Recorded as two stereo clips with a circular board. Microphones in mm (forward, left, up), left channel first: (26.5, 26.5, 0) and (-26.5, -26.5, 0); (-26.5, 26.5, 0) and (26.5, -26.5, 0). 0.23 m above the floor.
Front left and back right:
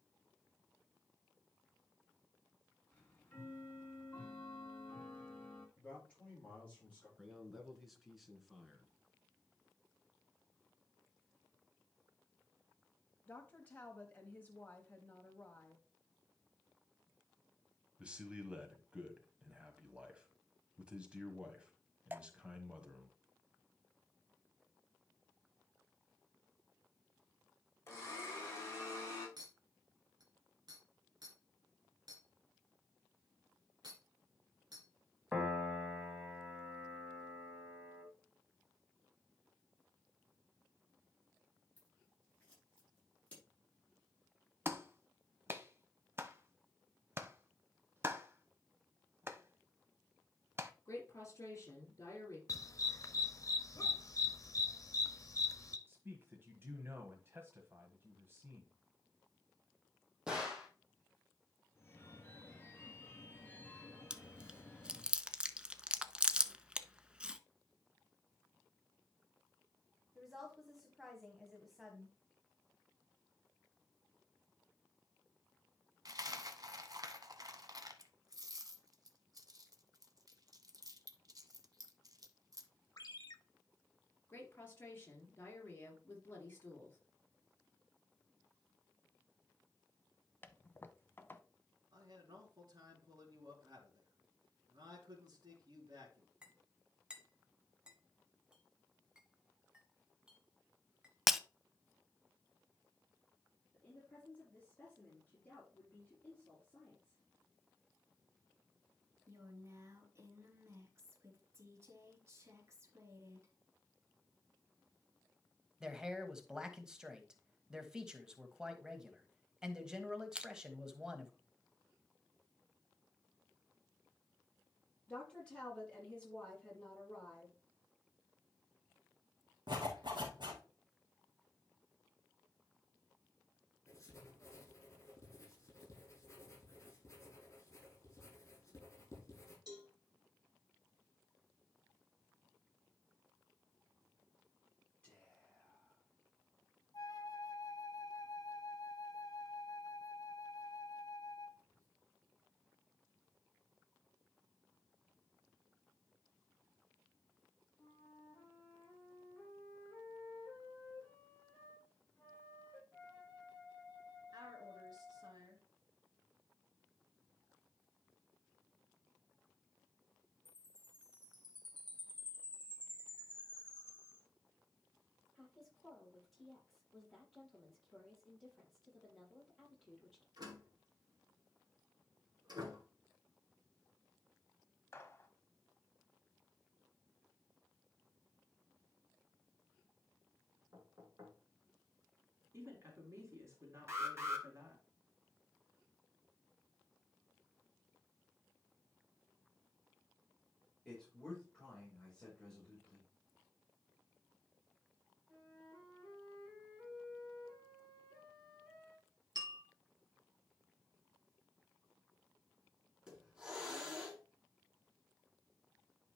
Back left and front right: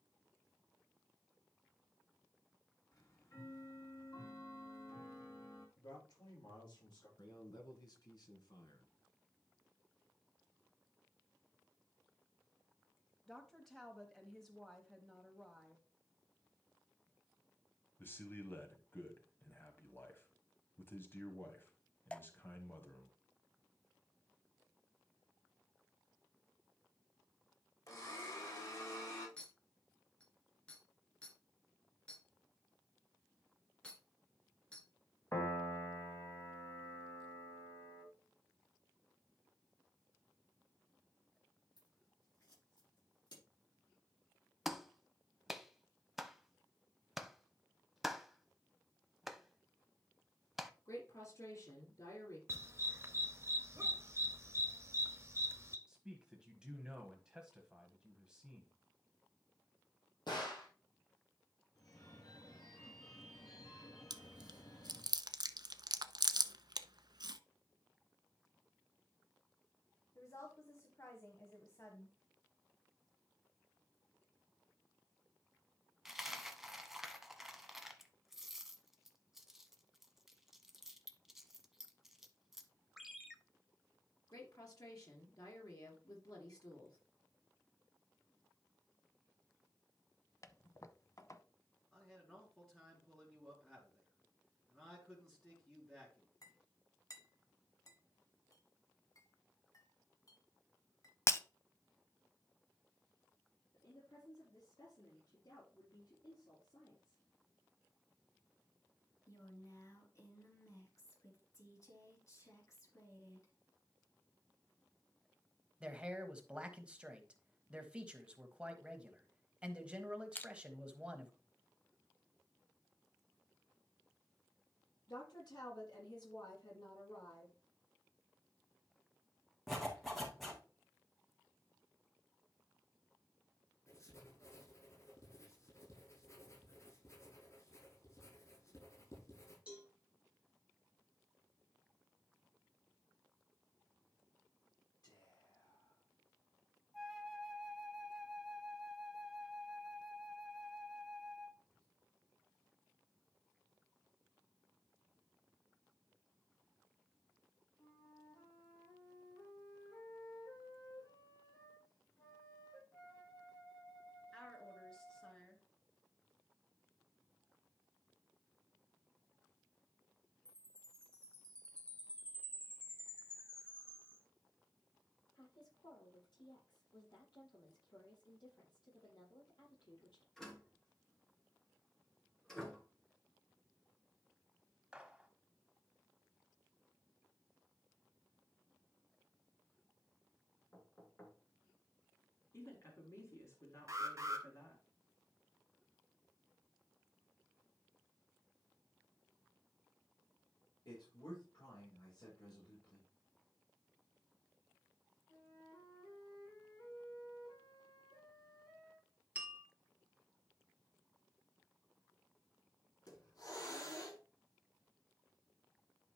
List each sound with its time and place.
2.9 s ticking: 105° left, 2.5 m
5.8 s a man speaking: 120° left, 7 m
7.2 s a man speaking: 135° left, 2.5 m
13.3 s a woman speaking: 55° left, 1.2 m
18.0 s a man speaking: 160° left, 1.3 m
22.1 s dripping: 165° right, 0.6 m
27.9 s a blender: 100° left, 5 m
29.4 s a clink: 150° right, 2.5 m
35.3 s a piano: 155° left, 2.0 m
41.8 s scissors: 115° left, 7 m
44.6 s a clap: 130° right, 0.9 m
50.9 s a woman speaking: 95° left, 7 m
52.5 s a dog barking: 5° left, 1.1 m
55.9 s a man speaking: 115° right, 1.5 m
60.3 s a gunshot: 145° left, 2.5 m
61.8 s a phone ringing: 105° left, 2 m
64.1 s chewing: 60° right, 0.6 m
70.2 s a woman speaking: 140° left, 1.5 m
76.0 s a dropped coin: 130° right, 1.0 m
83.0 s a ringtone: 40° left, 1.0 m
84.3 s a woman speaking: 105° left, 3.5 m
90.4 s a toilet flushing: 100° left, 0.7 m
91.9 s a man speaking: 140° right, 3.5 m
96.4 s a clink: 150° left, 1.7 m
101.3 s breaking glass: 140° left, 0.6 m
103.7 s a woman speaking: 110° left, 5 m
109.3 s a woman speaking: 175° left, 3.5 m
115.8 s a man speaking: 75° right, 1.3 m
120.3 s crushing: 165° left, 0.8 m
125.1 s a woman speaking: 120° left, 5.5 m
129.7 s a zipper: 140° right, 3.5 m
133.9 s writing: 95° left, 6.5 m
139.7 s a cowbell: 120° right, 3.5 m
145.0 s whispering: 115° left, 6 m
146.9 s a flute: 40° left, 1.5 m
151.6 s whispering: 125° right, 2.5 m
157.8 s a flute: 110° left, 2.5 m
162.9 s a flute: 120° left, 7 m
164.3 s a woman speaking: 145° right, 3.5 m
170.4 s a chime: 150° right, 3 m
175.3 s a woman speaking: 135° left, 5.5 m
180.4 s a door slam: 145° right, 3.5 m
184.9 s a gunshot: 20° left, 1.2 m
190.7 s knocking: 170° right, 3 m
192.5 s a woman speaking: straight behind, 4 m
193.9 s an alarm: 85° right, 2.5 m
200.8 s a man speaking: 125° left, 5 m
205.3 s a flute: 135° left, 5 m
209.3 s a bell: 115° right, 2.5 m
213.1 s a hiss: 145° left, 3.5 m